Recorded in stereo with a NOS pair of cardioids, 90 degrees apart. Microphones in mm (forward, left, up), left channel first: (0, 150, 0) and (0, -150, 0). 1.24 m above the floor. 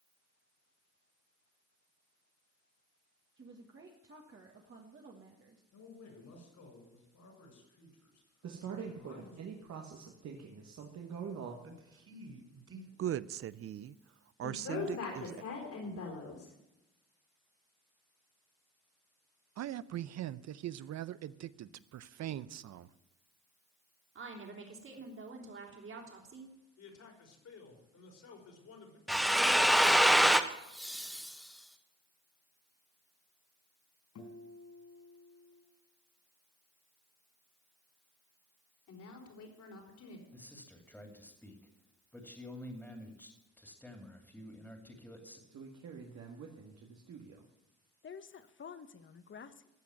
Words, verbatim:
He was a great talker upon little matters. No way must go with barbarous creatures. The starting point of any process of thinking is something going on. But he, deep good, said he, our syndic is... head and bellows. I apprehend that he is rather addicted to profane song. I never make a statement, though, until after the autopsy. The attack has failed, and the South is one of the... And now to wait for an opportunity. The sister tried to speak, but she only managed to stammer a few inarticulate... So he carried them with him to the studio. There sat Phronsie on a grassy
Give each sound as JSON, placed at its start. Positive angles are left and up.
{"t": 3.4, "sound": "a woman speaking", "azimuth_deg": -45, "distance_m": 1.9}
{"t": 5.7, "sound": "a man speaking", "azimuth_deg": 70, "distance_m": 6.0}
{"t": 8.4, "sound": "a man speaking", "azimuth_deg": -70, "distance_m": 1.9}
{"t": 11.6, "sound": "a man speaking", "azimuth_deg": -50, "distance_m": 4.5}
{"t": 13.0, "sound": "a woman speaking", "azimuth_deg": -50, "distance_m": 0.6}
{"t": 14.4, "sound": "a woman speaking", "azimuth_deg": 65, "distance_m": 4.5}
{"t": 19.6, "sound": "a man speaking", "azimuth_deg": -65, "distance_m": 0.7}
{"t": 24.1, "sound": "a woman speaking", "azimuth_deg": -45, "distance_m": 3.5}
{"t": 26.8, "sound": "a man speaking", "azimuth_deg": 60, "distance_m": 4.0}
{"t": 29.1, "sound": "a drill", "azimuth_deg": 0, "distance_m": 1.2}
{"t": 30.5, "sound": "laughter", "azimuth_deg": 0, "distance_m": 2.5}
{"t": 34.1, "sound": "a guitar", "azimuth_deg": 60, "distance_m": 4.5}
{"t": 38.9, "sound": "a woman speaking", "azimuth_deg": 70, "distance_m": 4.5}
{"t": 40.3, "sound": "a man speaking", "azimuth_deg": 5, "distance_m": 2.5}
{"t": 45.5, "sound": "a man speaking", "azimuth_deg": -65, "distance_m": 1.8}
{"t": 48.0, "sound": "a woman speaking", "azimuth_deg": 40, "distance_m": 1.1}